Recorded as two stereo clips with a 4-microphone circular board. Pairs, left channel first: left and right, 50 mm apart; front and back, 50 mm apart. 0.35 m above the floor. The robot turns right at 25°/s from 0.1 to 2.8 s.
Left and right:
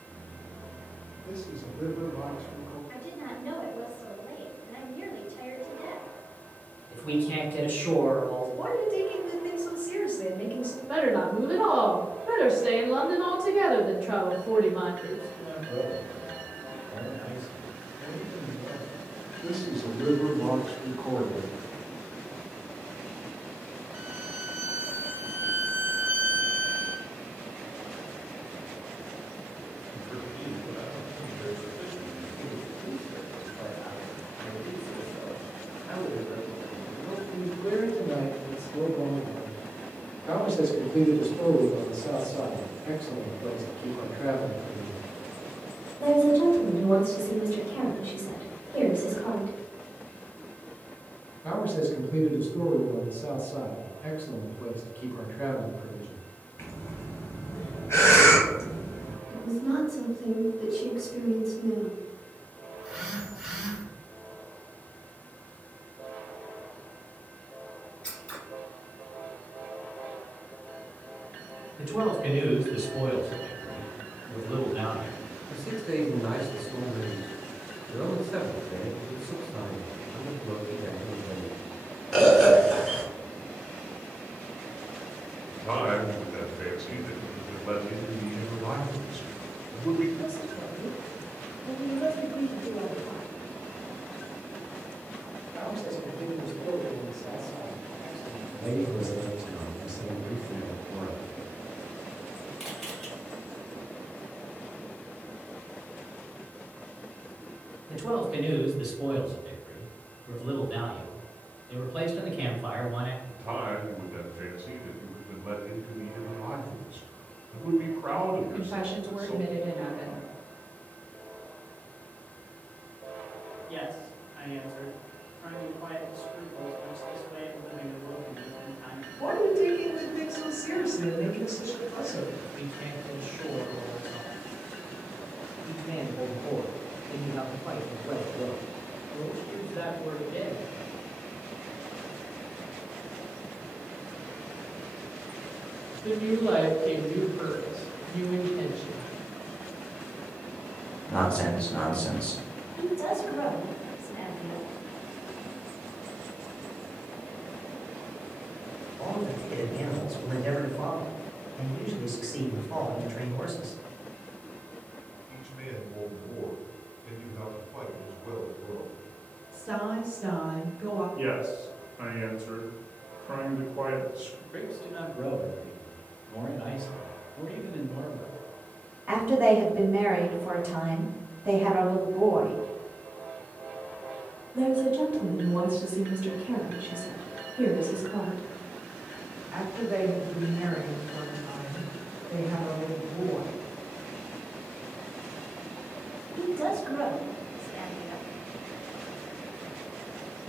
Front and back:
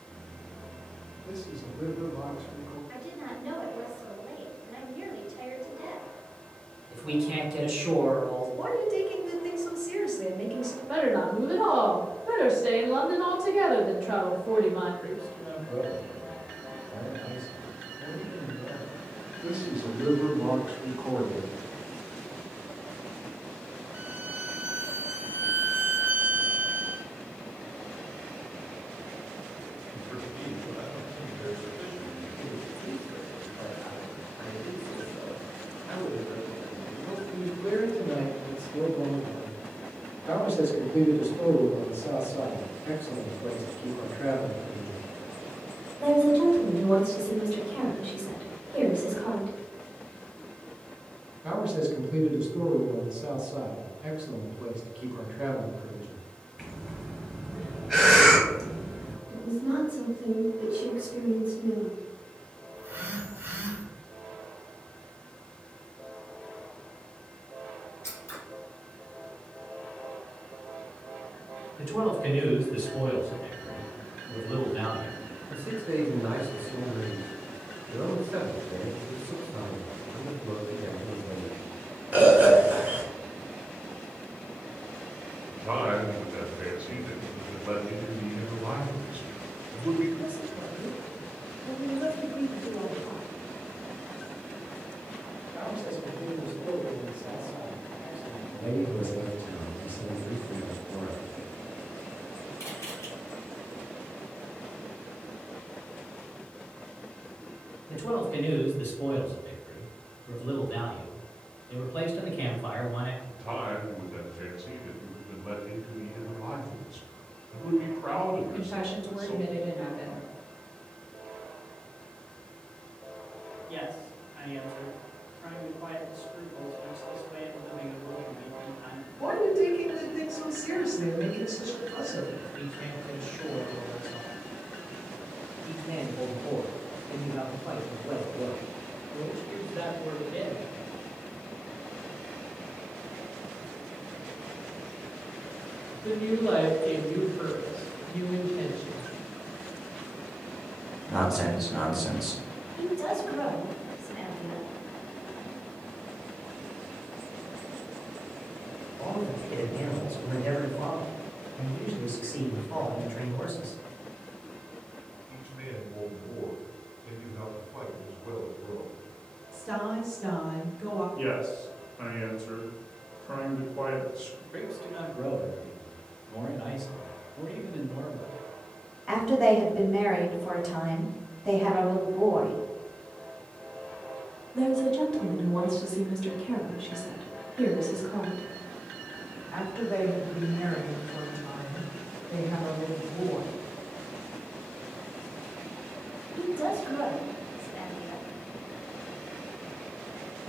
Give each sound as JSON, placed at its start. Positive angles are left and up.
{"t": 1.2, "sound": "a man speaking", "azimuth_deg": 80, "distance_m": 1.0}
{"t": 2.9, "sound": "a woman speaking", "azimuth_deg": 95, "distance_m": 1.5}
{"t": 6.9, "sound": "a man speaking", "azimuth_deg": 100, "distance_m": 1.5}
{"t": 8.6, "sound": "a woman speaking", "azimuth_deg": 70, "distance_m": 1.1}
{"t": 10.9, "sound": "a woman speaking", "azimuth_deg": -120, "distance_m": 1.5}
{"t": 15.0, "sound": "a man speaking", "azimuth_deg": -55, "distance_m": 1.7}
{"t": 19.4, "sound": "a man speaking", "azimuth_deg": -165, "distance_m": 0.9}
{"t": 23.9, "sound": "a violin", "azimuth_deg": -130, "distance_m": 0.6}
{"t": 29.8, "sound": "a man speaking", "azimuth_deg": -170, "distance_m": 1.0}
{"t": 32.4, "sound": "a man speaking", "azimuth_deg": 15, "distance_m": 1.7}
{"t": 37.3, "sound": "a man speaking", "azimuth_deg": 50, "distance_m": 1.0}
{"t": 40.3, "sound": "a man speaking", "azimuth_deg": 25, "distance_m": 1.6}
{"t": 46.0, "sound": "a woman speaking", "azimuth_deg": 50, "distance_m": 1.6}
{"t": 51.4, "sound": "a man speaking", "azimuth_deg": 120, "distance_m": 1.0}
{"t": 56.6, "sound": "breathing", "azimuth_deg": 85, "distance_m": 1.1}
{"t": 59.3, "sound": "a woman speaking", "azimuth_deg": 175, "distance_m": 1.4}
{"t": 62.8, "sound": "a phone buzzing", "azimuth_deg": -160, "distance_m": 0.7}
{"t": 68.0, "sound": "scissors", "azimuth_deg": 30, "distance_m": 1.4}
{"t": 71.8, "sound": "a man speaking", "azimuth_deg": -20, "distance_m": 1.8}
{"t": 75.5, "sound": "a man speaking", "azimuth_deg": -170, "distance_m": 1.4}
{"t": 82.1, "sound": "a bird", "azimuth_deg": 170, "distance_m": 1.4}
{"t": 85.4, "sound": "a man speaking", "azimuth_deg": 170, "distance_m": 0.9}
{"t": 90.2, "sound": "a woman speaking", "azimuth_deg": 40, "distance_m": 1.5}
{"t": 95.5, "sound": "a man speaking", "azimuth_deg": 170, "distance_m": 1.2}
{"t": 98.5, "sound": "a man speaking", "azimuth_deg": -20, "distance_m": 1.1}
{"t": 102.6, "sound": "a camera shutter", "azimuth_deg": 10, "distance_m": 1.5}
{"t": 107.9, "sound": "a man speaking", "azimuth_deg": -10, "distance_m": 1.0}
{"t": 113.2, "sound": "a man speaking", "azimuth_deg": -100, "distance_m": 1.2}
{"t": 118.4, "sound": "a woman speaking", "azimuth_deg": -75, "distance_m": 0.9}
{"t": 123.7, "sound": "a man speaking", "azimuth_deg": 135, "distance_m": 1.3}
{"t": 129.2, "sound": "a woman speaking", "azimuth_deg": 70, "distance_m": 1.8}
{"t": 132.4, "sound": "a man speaking", "azimuth_deg": -55, "distance_m": 1.1}
{"t": 135.7, "sound": "a man speaking", "azimuth_deg": -130, "distance_m": 1.3}
{"t": 139.1, "sound": "a woman speaking", "azimuth_deg": 70, "distance_m": 0.9}
{"t": 145.9, "sound": "a woman speaking", "azimuth_deg": 10, "distance_m": 0.9}
{"t": 151.1, "sound": "a man speaking", "azimuth_deg": 105, "distance_m": 0.9}
{"t": 152.8, "sound": "a woman speaking", "azimuth_deg": 70, "distance_m": 2.0}
{"t": 159.0, "sound": "a man speaking", "azimuth_deg": -10, "distance_m": 1.6}
{"t": 165.3, "sound": "a man speaking", "azimuth_deg": -165, "distance_m": 1.2}
{"t": 169.5, "sound": "a woman speaking", "azimuth_deg": -85, "distance_m": 1.3}
{"t": 171.2, "sound": "a man speaking", "azimuth_deg": -55, "distance_m": 0.9}
{"t": 174.5, "sound": "a man speaking", "azimuth_deg": 80, "distance_m": 0.8}
{"t": 179.1, "sound": "a woman speaking", "azimuth_deg": -90, "distance_m": 1.4}
{"t": 184.5, "sound": "a woman speaking", "azimuth_deg": -65, "distance_m": 1.2}
{"t": 189.5, "sound": "a woman speaking", "azimuth_deg": -30, "distance_m": 1.2}
{"t": 196.3, "sound": "a woman speaking", "azimuth_deg": 30, "distance_m": 1.6}